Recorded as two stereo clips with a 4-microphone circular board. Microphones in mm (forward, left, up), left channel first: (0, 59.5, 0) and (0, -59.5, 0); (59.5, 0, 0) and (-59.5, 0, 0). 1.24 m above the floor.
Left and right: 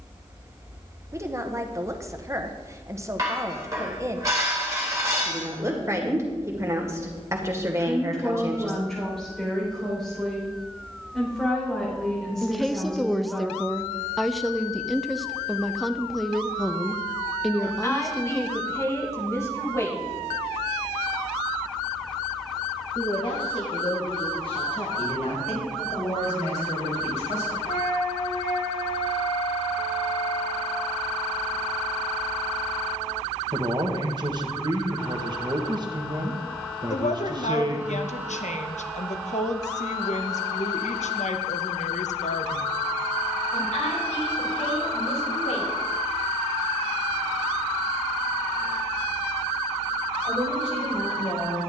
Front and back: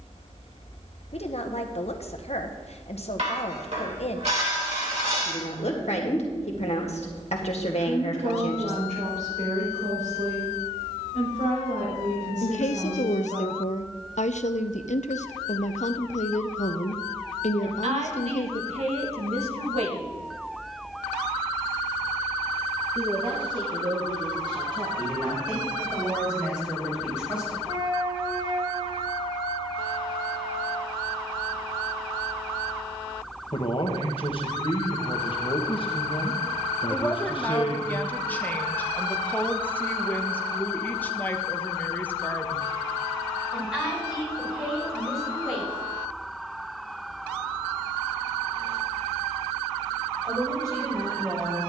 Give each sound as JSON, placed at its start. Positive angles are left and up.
{"t": 1.1, "sound": "a woman speaking", "azimuth_deg": -25, "distance_m": 1.0}
{"t": 3.2, "sound": "dishes clattering", "azimuth_deg": -155, "distance_m": 3.0}
{"t": 5.2, "sound": "a woman speaking", "azimuth_deg": -25, "distance_m": 1.9}
{"t": 7.8, "sound": "a woman speaking", "azimuth_deg": 175, "distance_m": 4.0}
{"t": 12.4, "sound": "a woman speaking", "azimuth_deg": 0, "distance_m": 0.6}
{"t": 17.6, "sound": "a woman speaking", "azimuth_deg": 155, "distance_m": 1.9}
{"t": 22.9, "sound": "a woman speaking", "azimuth_deg": 130, "distance_m": 1.5}
{"t": 25.0, "sound": "a man speaking", "azimuth_deg": 100, "distance_m": 5.0}
{"t": 27.7, "sound": "a flute", "azimuth_deg": 130, "distance_m": 4.0}
{"t": 33.5, "sound": "a man speaking", "azimuth_deg": -40, "distance_m": 1.5}
{"t": 36.9, "sound": "a woman speaking", "azimuth_deg": 75, "distance_m": 1.0}
{"t": 43.5, "sound": "a woman speaking", "azimuth_deg": 95, "distance_m": 4.5}
{"t": 50.2, "sound": "a woman speaking", "azimuth_deg": 120, "distance_m": 5.5}